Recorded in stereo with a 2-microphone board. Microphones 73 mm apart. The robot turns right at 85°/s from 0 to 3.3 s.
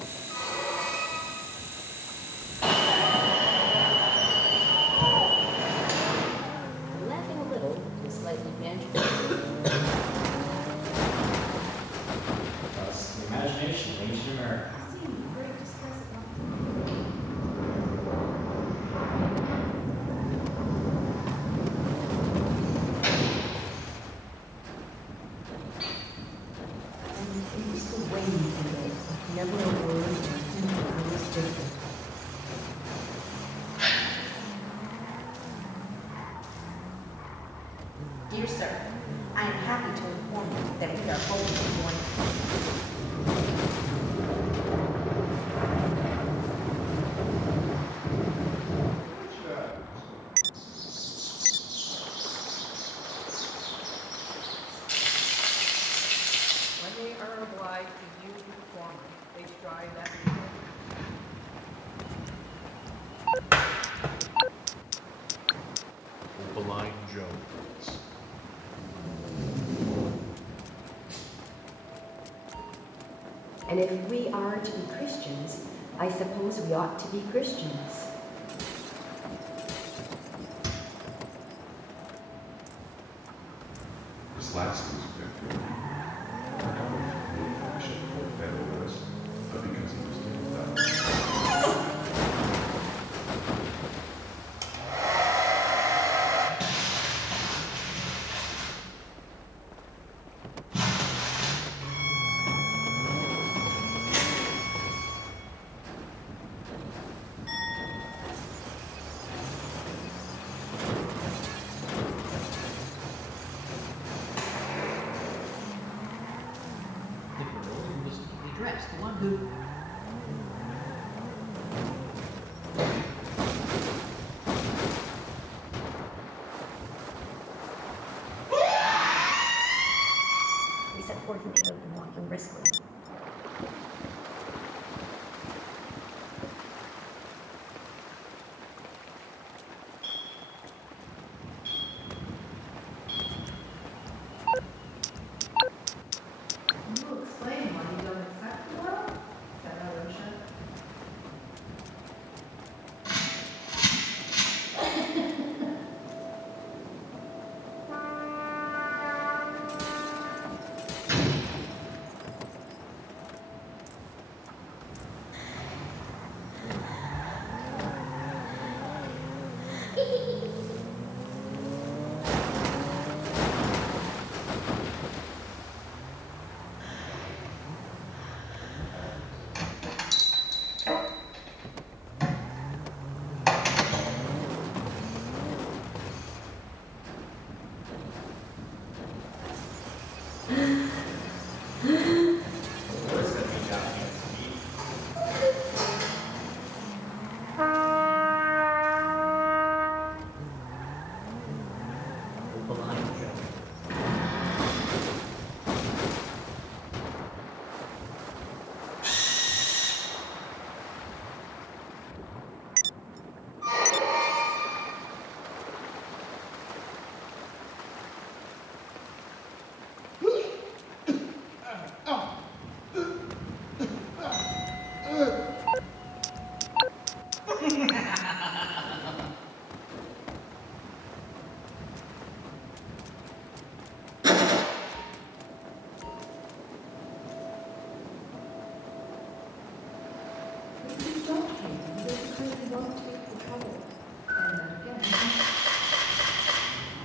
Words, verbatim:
Laughing a little to slightly banter. Thus, the imagination of ancient America. I see you ready to discuss it now. And it's the way you do it. Never a word, and simply always different. Dear sir, I am happy to inform you that we are hoping to join When they are obliged to use the former, they strive after Opaline Jones. And if we are to be Christians, I suppose we ought to be Christians. This last is good. I don't believe I should hope that it was, but because he was getting done. The girl who was neatly dressed, the one who... We set forth in the open, walking briskly. Can you explain why you don't accept the world? Said Arosha. For the worst that we got against me. Opaline Jones. Because you don't hate him, just because you won't take the trouble. And then again...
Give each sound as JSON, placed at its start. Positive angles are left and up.
{"t": 0.3, "sound": "a squeak", "azimuth_deg": 115, "distance_m": 2.5}
{"t": 2.6, "sound": "an alarm", "azimuth_deg": 155, "distance_m": 1.8}
{"t": 6.9, "sound": "a woman speaking", "side_deg": 10, "distance_m": 1.0}
{"t": 8.9, "sound": "a cough", "side_deg": 20, "distance_m": 1.3}
{"t": 12.8, "sound": "a man speaking", "side_deg": 35, "distance_m": 3.0}
{"t": 14.7, "sound": "a woman speaking", "side_deg": -70, "distance_m": 2.5}
{"t": 16.3, "sound": "snoring", "side_deg": 50, "distance_m": 4.0}
{"t": 23.0, "sound": "an explosion", "side_deg": 30, "distance_m": 1.9}
{"t": 25.8, "sound": "footsteps", "side_deg": -10, "distance_m": 3.0}
{"t": 27.1, "sound": "a woman speaking", "side_deg": -40, "distance_m": 2.5}
{"t": 33.8, "sound": "a gasp", "side_deg": 10, "distance_m": 1.5}
{"t": 38.3, "sound": "a woman speaking", "side_deg": 60, "distance_m": 2.0}
{"t": 41.1, "sound": "a thud", "side_deg": -20, "distance_m": 2.5}
{"t": 42.9, "sound": "snoring", "side_deg": 20, "distance_m": 2.0}
{"t": 49.0, "sound": "a man speaking", "side_deg": -45, "distance_m": 4.5}
{"t": 50.5, "sound": "a bird", "side_deg": -80, "distance_m": 1.7}
{"t": 54.9, "sound": "frying", "side_deg": 20, "distance_m": 1.4}
{"t": 56.8, "sound": "a man speaking", "side_deg": 25, "distance_m": 1.1}
{"t": 60.0, "sound": "a splash", "side_deg": 10, "distance_m": 1.7}
{"t": 63.5, "sound": "a door slam", "side_deg": -30, "distance_m": 1.3}
{"t": 66.4, "sound": "a man speaking", "side_deg": 10, "distance_m": 1.1}
{"t": 68.7, "sound": "tape being pulled", "side_deg": -20, "distance_m": 2.0}
{"t": 73.7, "sound": "a woman speaking", "side_deg": 30, "distance_m": 1.4}
{"t": 80.6, "sound": "a squeak", "side_deg": -75, "distance_m": 1.1}
{"t": 84.3, "sound": "a man speaking", "side_deg": -20, "distance_m": 5.0}
{"t": 90.8, "sound": "a cupboard door", "side_deg": 10, "distance_m": 1.2}
{"t": 94.6, "sound": "a hair dryer", "side_deg": -50, "distance_m": 0.7}
{"t": 96.6, "sound": "crumpling", "side_deg": -10, "distance_m": 3.5}
{"t": 101.8, "sound": "a violin", "side_deg": -35, "distance_m": 4.0}
{"t": 104.1, "sound": "crumpling", "side_deg": -35, "distance_m": 1.8}
{"t": 107.5, "sound": "a clink", "side_deg": -15, "distance_m": 5.0}
{"t": 114.4, "sound": "a gunshot", "side_deg": 25, "distance_m": 2.5}
{"t": 117.4, "sound": "a man speaking", "side_deg": -65, "distance_m": 2.0}
{"t": 122.8, "sound": "a thud", "side_deg": -60, "distance_m": 3.0}
{"t": 128.5, "sound": "a scream", "side_deg": -10, "distance_m": 3.5}
{"t": 130.9, "sound": "a woman speaking", "side_deg": 25, "distance_m": 1.2}
{"t": 133.6, "sound": "tapping", "side_deg": -35, "distance_m": 0.7}
{"t": 140.0, "sound": "a clink", "side_deg": 25, "distance_m": 5.5}
{"t": 146.9, "sound": "a woman speaking", "side_deg": 25, "distance_m": 4.5}
{"t": 153.1, "sound": "a bird", "side_deg": 70, "distance_m": 2.0}
{"t": 154.7, "sound": "a giggle", "side_deg": -75, "distance_m": 4.0}
{"t": 157.9, "sound": "a trumpet", "side_deg": -25, "distance_m": 4.0}
{"t": 161.1, "sound": "an explosion", "side_deg": -40, "distance_m": 1.2}
{"t": 165.3, "sound": "whispering", "side_deg": 55, "distance_m": 2.5}
{"t": 170.0, "sound": "a giggle", "side_deg": -30, "distance_m": 1.9}
{"t": 176.8, "sound": "whispering", "side_deg": -5, "distance_m": 2.0}
{"t": 179.6, "sound": "a bell", "side_deg": 5, "distance_m": 0.9}
{"t": 183.9, "sound": "a clunk", "side_deg": -85, "distance_m": 1.7}
{"t": 190.5, "sound": "breathing", "side_deg": 70, "distance_m": 1.7}
{"t": 192.9, "sound": "a man speaking", "side_deg": -35, "distance_m": 4.0}
{"t": 194.8, "sound": "a chime", "side_deg": -35, "distance_m": 3.0}
{"t": 197.6, "sound": "a trumpet", "side_deg": -35, "distance_m": 0.6}
{"t": 202.5, "sound": "a man speaking", "side_deg": -35, "distance_m": 1.3}
{"t": 203.9, "sound": "a cupboard door", "side_deg": 35, "distance_m": 3.0}
{"t": 209.0, "sound": "a drill", "side_deg": 30, "distance_m": 1.2}
{"t": 213.6, "sound": "a squeak", "side_deg": -70, "distance_m": 4.5}
{"t": 220.2, "sound": "a shout", "side_deg": 5, "distance_m": 1.6}
{"t": 224.3, "sound": "a clink", "side_deg": -25, "distance_m": 4.0}
{"t": 227.5, "sound": "laughter", "side_deg": 15, "distance_m": 3.0}
{"t": 234.2, "sound": "a gunshot", "side_deg": -70, "distance_m": 0.8}
{"t": 240.8, "sound": "a woman speaking", "side_deg": -70, "distance_m": 4.0}
{"t": 244.3, "sound": "a camera shutter", "side_deg": -65, "distance_m": 3.0}